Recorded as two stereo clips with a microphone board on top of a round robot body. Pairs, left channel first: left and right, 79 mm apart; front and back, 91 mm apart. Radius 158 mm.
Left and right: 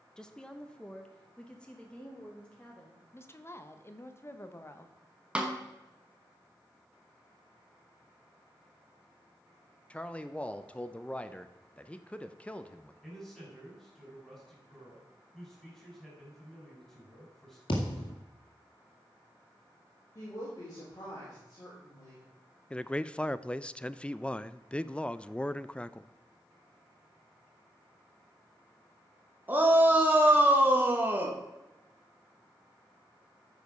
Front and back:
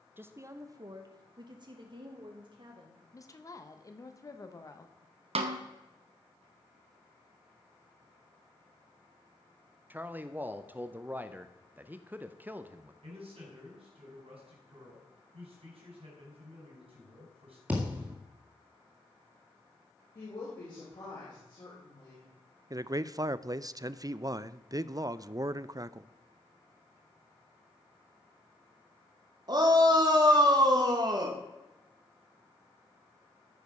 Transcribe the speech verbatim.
Just beyond the fort, we could see the game warden's cabin. Mister Ladd in North Riverboro. Charlie Wall told the writer that he could have killed him. In the center stood a rustic girl whose features had been familiar to her for... He will be surprised, certainly. In a great fireplace, ten feet wide, big logs roared and crackled. Oh!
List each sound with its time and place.
0.2 s a woman speaking: 160° left, 0.9 m; by 3.0 s 165° left, 2 m
3.1 s a woman speaking: 40° left, 1.2 m
5.3 s a snare drum: 170° right, 0.5 m
9.9 s a man speaking: 140° left, 0.8 m
13.0 s a man speaking: 175° left, 4.5 m
17.7 s a thud: 105° left, 1.8 m
20.1 s a woman speaking: 40° left, 3 m
22.7 s a man speaking: 160° left, 0.5 m
29.5 s a shout: 150° right, 1.5 m